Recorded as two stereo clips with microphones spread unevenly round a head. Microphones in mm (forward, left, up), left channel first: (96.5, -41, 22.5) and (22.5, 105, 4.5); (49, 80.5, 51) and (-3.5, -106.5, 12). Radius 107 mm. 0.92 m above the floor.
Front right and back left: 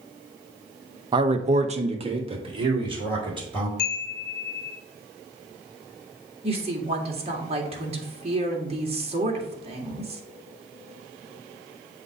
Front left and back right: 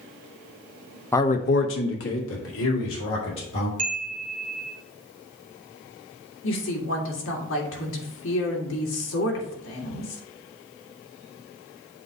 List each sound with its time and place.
1.1 s a man speaking: 160° left, 0.7 m; by 3.7 s 60° left, 4 m
3.8 s a chime: 85° right, 0.9 m
6.4 s a woman speaking: 70° left, 2 m